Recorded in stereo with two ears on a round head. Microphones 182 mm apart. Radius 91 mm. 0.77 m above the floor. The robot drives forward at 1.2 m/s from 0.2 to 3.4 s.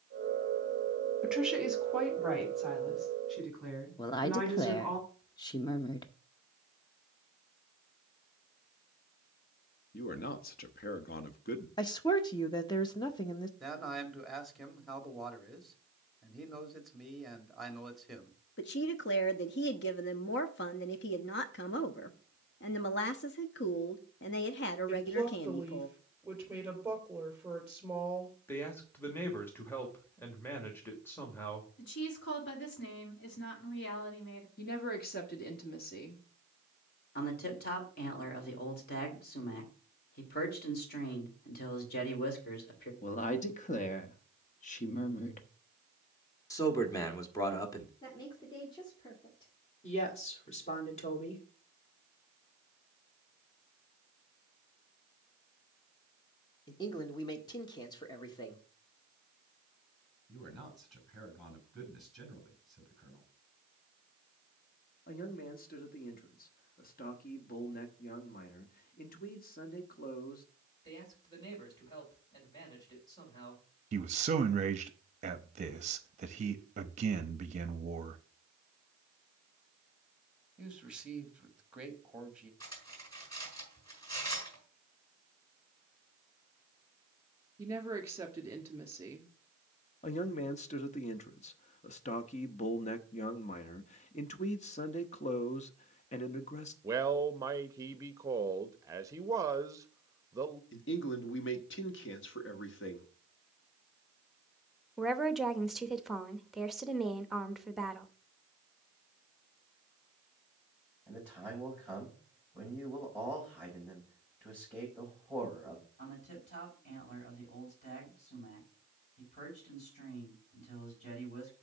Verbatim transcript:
Patricia is quite right, Silas, she declared, Well, I and I deserve declare, all. she murmured. You are not such a paragon of goodness. I swear to you that there is nothing in this. Then I am to ask him how the water is, and he knows it's me, and I know it's him. But she declared that he had given them more fun than if he had not come over, and the molasses had cooled, and they had had a regular candy pull, which made a buckler for its small. They asked the neighbors to help and managed it somehow. The cheese called by this name is not in reality made. He never accepted intimacy. On the tip-top antler of the old stag sumac, he perched and strained until his jetty whiskers appeared. Well, I declare, she murmured. Sobered man was brought up and. That makes the day just perfect. Yes, responded Toby. In England, we make tin cans for everything. You are not such a paragon of goodness generally, said the colonel. A young man stood at the entrance, a stocky, bull-necked young miner, in tweed Sunday clothes. They asked the neighbors to help and managed it somehow. He was so enraged at this that he again began war. He was received with great cordiality. He never accepted intimacy. A young man stood at the entrance, a stocky, bull-necked young miner, in tweed Sunday clothes and an aggressive. Well might he be called, as he was, the. In England, we make tin cans for everything. Wherever a dragon's tooth had fallen, there stood a man armed for battle. And the time will come when you will all hide in them to escape the horror of. On the tip-top antler of the old stag sumac, he perched and strained until his jetty whiskers.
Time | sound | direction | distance
1.2 | a woman speaking | 5° right (ahead or behind) | 1.2 m
4.0 | a woman speaking | 20° left (ahead or behind) | 0.6 m
9.9 | a man speaking | 50° left (ahead or behind) | 0.8 m
11.8 | a woman speaking | 20° left (ahead or behind) | 0.6 m
13.6 | a man speaking | centre (ahead or behind) | 1.6 m
18.6 | a woman speaking | 60° left (ahead or behind) | 1.0 m
24.9 | a woman speaking | 5° right (ahead or behind) | 2.5 m
28.5 | a man speaking | 10° left (ahead or behind) | 1.4 m
31.8 | a woman speaking | 65° left (ahead or behind) | 2.5 m
34.6 | a woman speaking | 50° left (ahead or behind) | 1.4 m
37.1 | a man speaking | 50° left (ahead or behind) | 2.5 m
43.0 | a woman speaking | 40° left (ahead or behind) | 1.0 m
46.5 | a man speaking | 15° left (ahead or behind) | 1.5 m
48.0 | a woman speaking | 25° left (ahead or behind) | 2.5 m
49.8 | a woman speaking | 35° left (ahead or behind) | 2 m
56.7 | a man speaking | 20° left (ahead or behind) | 1.2 m
60.3 | a man speaking | centre (ahead or behind) | 5 m
65.1 | a man speaking | 50° left (ahead or behind) | 1.2 m
70.8 | a man speaking | 25° left (ahead or behind) | 5 m
73.9 | a man speaking | 35° right (ahead or behind) | 0.6 m
80.6 | a man speaking | 5° right (ahead or behind) | 1.6 m
82.6 | cutlery clinking | 20° left (ahead or behind) | 5 m
87.6 | a woman speaking | 15° right (ahead or behind) | 1.7 m
90.0 | a man speaking | 35° left (ahead or behind) | 0.7 m
96.8 | a man speaking | 15° right (ahead or behind) | 0.7 m
100.7 | a man speaking | 65° left (ahead or behind) | 1.2 m
105.0 | a woman speaking | centre (ahead or behind) | 0.8 m
111.1 | a man speaking | 10° left (ahead or behind) | 4.5 m
116.0 | a man speaking | 40° left (ahead or behind) | 4 m